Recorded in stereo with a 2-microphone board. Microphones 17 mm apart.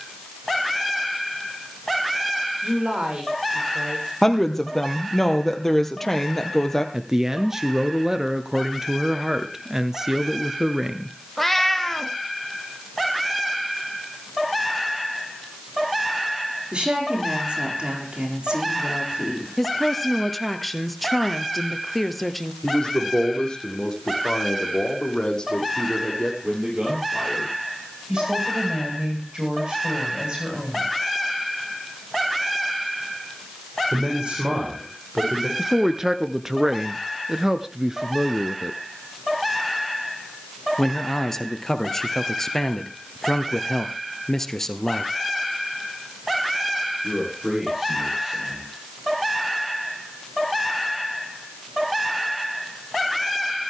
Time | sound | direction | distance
2.6 | a woman speaking | 75° right (ahead or behind) | 7 m
4.2 | a woman speaking | 15° left (ahead or behind) | 2.5 m
6.9 | a man speaking | 25° right (ahead or behind) | 1.3 m
11.4 | a cat meowing | 10° left (ahead or behind) | 1.8 m
16.7 | a woman speaking | 75° right (ahead or behind) | 6.5 m
19.6 | a woman speaking | 5° left (ahead or behind) | 1.7 m
22.6 | a man speaking | 45° left (ahead or behind) | 5.5 m
26.4 | a man speaking | 55° right (ahead or behind) | 8 m
28.1 | a woman speaking | 55° right (ahead or behind) | 10 m
33.9 | a man speaking | 70° right (ahead or behind) | 6.5 m
35.6 | a man speaking | 20° right (ahead or behind) | 1.1 m
40.8 | a man speaking | 25° left (ahead or behind) | 1.6 m
47.0 | a man speaking | 5° right (ahead or behind) | 8 m